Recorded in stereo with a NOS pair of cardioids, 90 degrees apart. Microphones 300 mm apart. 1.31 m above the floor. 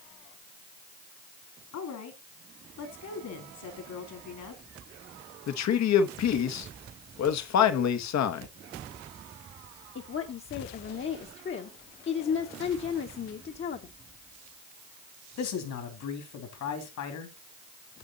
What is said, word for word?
All right, let's go then, said the girl, jumping up. The Treaty of Peace was finally signed. If what you say of Romeo is true, it is most ungenerous in you to tell of it. This is not a brief for the prize fighter.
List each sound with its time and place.
1.7 s a woman speaking: 70° left, 3.5 m
5.5 s a man speaking: 65° left, 1.3 m
9.9 s a woman speaking: 40° left, 1.3 m
15.4 s a man speaking: 70° left, 3.5 m